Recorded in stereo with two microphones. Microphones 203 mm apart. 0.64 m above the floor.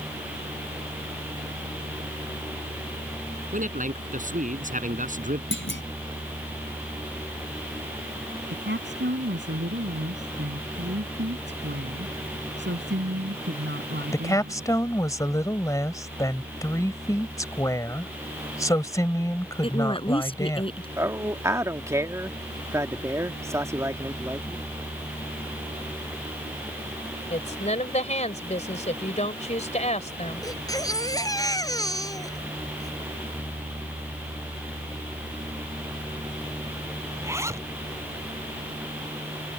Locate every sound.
3.5 s a man speaking: 40° right (ahead or behind)
5.5 s a clunk: 70° left (ahead or behind)
8.5 s a woman speaking: 65° right (ahead or behind)
14.1 s a woman speaking: 15° left (ahead or behind)
19.6 s a woman speaking: 25° left (ahead or behind)
21.0 s a man speaking: 15° right (ahead or behind)
27.3 s a woman speaking: 35° left (ahead or behind)
30.4 s a baby crying: 15° left (ahead or behind)
37.1 s a zipper: 15° right (ahead or behind)